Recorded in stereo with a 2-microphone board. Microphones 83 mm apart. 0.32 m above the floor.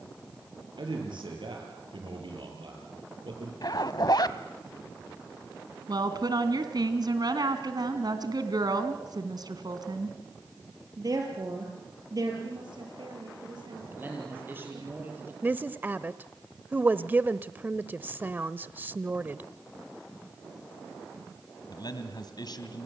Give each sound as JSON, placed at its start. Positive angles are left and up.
{"t": 0.8, "sound": "a man speaking", "side_deg": -80, "distance_m": 8.5}
{"t": 3.6, "sound": "a zipper", "side_deg": 55, "distance_m": 1.0}
{"t": 5.9, "sound": "a woman speaking", "side_deg": -55, "distance_m": 2.5}
{"t": 11.0, "sound": "a woman speaking", "side_deg": -50, "distance_m": 6.5}
{"t": 12.4, "sound": "a woman speaking", "side_deg": -70, "distance_m": 9.0}
{"t": 13.9, "sound": "a man speaking", "side_deg": -25, "distance_m": 8.0}
{"t": 15.4, "sound": "a woman speaking", "side_deg": -25, "distance_m": 0.9}
{"t": 21.7, "sound": "a man speaking", "side_deg": 60, "distance_m": 2.5}